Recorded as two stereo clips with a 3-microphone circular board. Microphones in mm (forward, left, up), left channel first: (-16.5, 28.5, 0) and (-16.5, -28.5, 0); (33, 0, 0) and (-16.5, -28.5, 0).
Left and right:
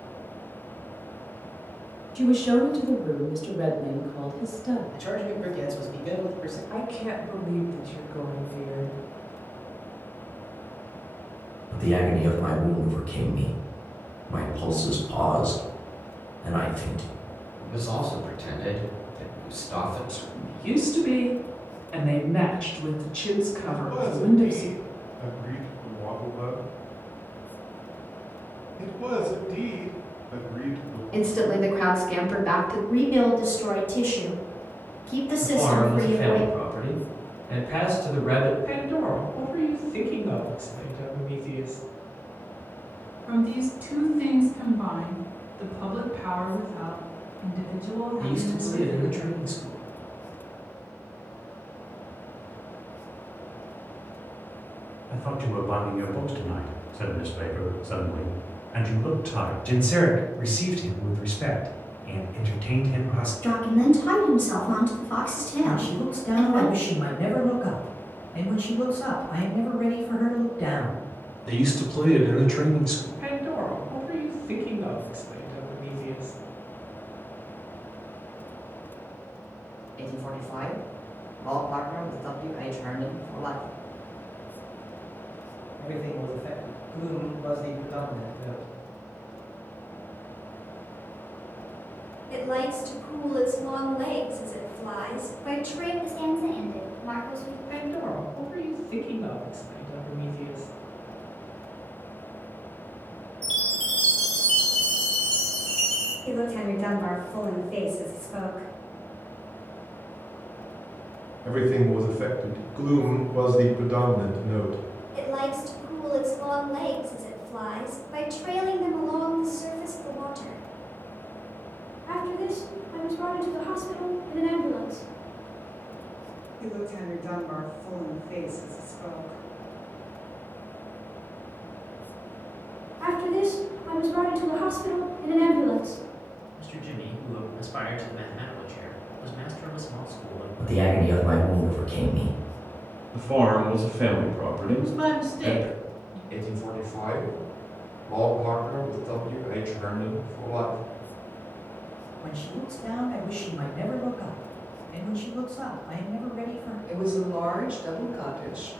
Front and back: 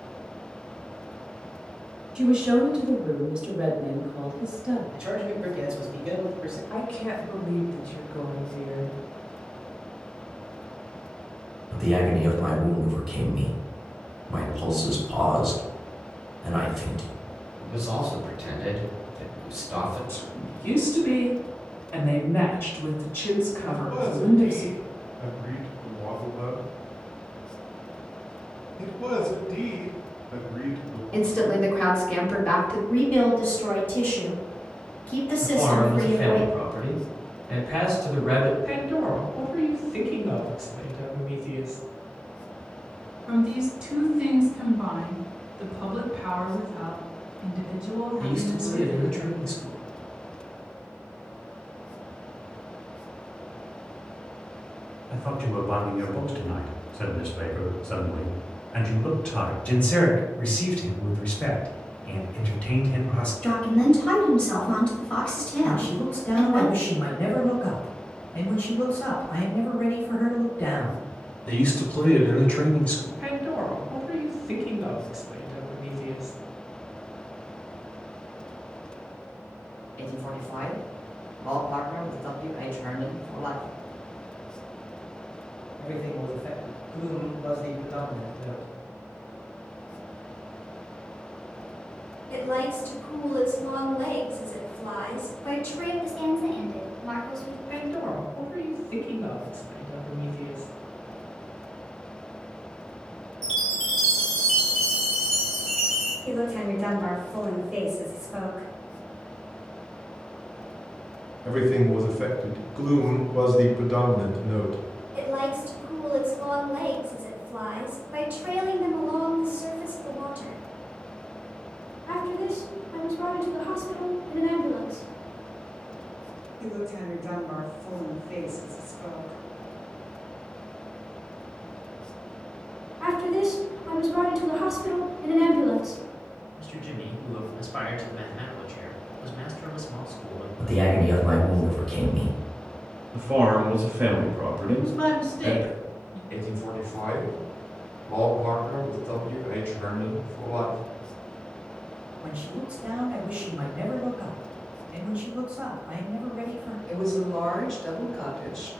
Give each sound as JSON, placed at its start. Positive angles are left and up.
{"t": 2.1, "sound": "a woman speaking", "azimuth_deg": 180, "distance_m": 0.9}
{"t": 4.9, "sound": "a man speaking", "azimuth_deg": 160, "distance_m": 1.2}
{"t": 6.7, "sound": "a woman speaking", "azimuth_deg": 35, "distance_m": 0.9}
{"t": 11.7, "sound": "a man speaking", "azimuth_deg": 125, "distance_m": 1.2}
{"t": 17.6, "sound": "a man speaking", "azimuth_deg": 140, "distance_m": 1.6}
{"t": 20.1, "sound": "a woman speaking", "azimuth_deg": 30, "distance_m": 1.8}
{"t": 23.7, "sound": "a man speaking", "azimuth_deg": 65, "distance_m": 1.2}
{"t": 28.8, "sound": "a man speaking", "azimuth_deg": -35, "distance_m": 1.0}
{"t": 31.1, "sound": "a woman speaking", "azimuth_deg": 50, "distance_m": 0.9}
{"t": 32.9, "sound": "a woman speaking", "azimuth_deg": 65, "distance_m": 1.4}
{"t": 35.4, "sound": "a man speaking", "azimuth_deg": 105, "distance_m": 1.8}
{"t": 38.6, "sound": "a woman speaking", "azimuth_deg": 115, "distance_m": 1.6}
{"t": 43.3, "sound": "a woman speaking", "azimuth_deg": -95, "distance_m": 1.1}
{"t": 48.2, "sound": "a man speaking", "azimuth_deg": 90, "distance_m": 1.5}
{"t": 55.1, "sound": "a man speaking", "azimuth_deg": 70, "distance_m": 1.3}
{"t": 59.6, "sound": "a man speaking", "azimuth_deg": 55, "distance_m": 0.9}
{"t": 63.4, "sound": "a woman speaking", "azimuth_deg": 90, "distance_m": 1.2}
{"t": 65.6, "sound": "a man speaking", "azimuth_deg": 50, "distance_m": 1.2}
{"t": 71.5, "sound": "a man speaking", "azimuth_deg": 20, "distance_m": 1.0}
{"t": 73.2, "sound": "a woman speaking", "azimuth_deg": -65, "distance_m": 0.9}
{"t": 80.0, "sound": "a man speaking", "azimuth_deg": 65, "distance_m": 1.8}
{"t": 85.8, "sound": "a man speaking", "azimuth_deg": 65, "distance_m": 1.0}
{"t": 92.3, "sound": "a woman speaking", "azimuth_deg": 50, "distance_m": 1.9}
{"t": 96.0, "sound": "a woman speaking", "azimuth_deg": 100, "distance_m": 1.3}
{"t": 97.7, "sound": "a woman speaking", "azimuth_deg": 70, "distance_m": 1.1}
{"t": 103.4, "sound": "a chime", "azimuth_deg": 115, "distance_m": 1.5}
{"t": 106.2, "sound": "a woman speaking", "azimuth_deg": 145, "distance_m": 1.5}
{"t": 111.5, "sound": "a man speaking", "azimuth_deg": -55, "distance_m": 1.0}
{"t": 115.1, "sound": "a woman speaking", "azimuth_deg": 175, "distance_m": 1.3}
{"t": 122.1, "sound": "a woman speaking", "azimuth_deg": 60, "distance_m": 1.9}
{"t": 126.6, "sound": "a woman speaking", "azimuth_deg": 115, "distance_m": 1.5}
{"t": 133.0, "sound": "a woman speaking", "azimuth_deg": -70, "distance_m": 1.0}
{"t": 136.6, "sound": "a man speaking", "azimuth_deg": 90, "distance_m": 1.0}
{"t": 140.6, "sound": "a man speaking", "azimuth_deg": 100, "distance_m": 0.9}
{"t": 143.1, "sound": "a man speaking", "azimuth_deg": -150, "distance_m": 0.9}
{"t": 144.7, "sound": "a woman speaking", "azimuth_deg": -15, "distance_m": 1.4}
{"t": 146.3, "sound": "a man speaking", "azimuth_deg": 55, "distance_m": 2.0}
{"t": 152.2, "sound": "a man speaking", "azimuth_deg": 155, "distance_m": 1.2}
{"t": 156.9, "sound": "a woman speaking", "azimuth_deg": -40, "distance_m": 1.4}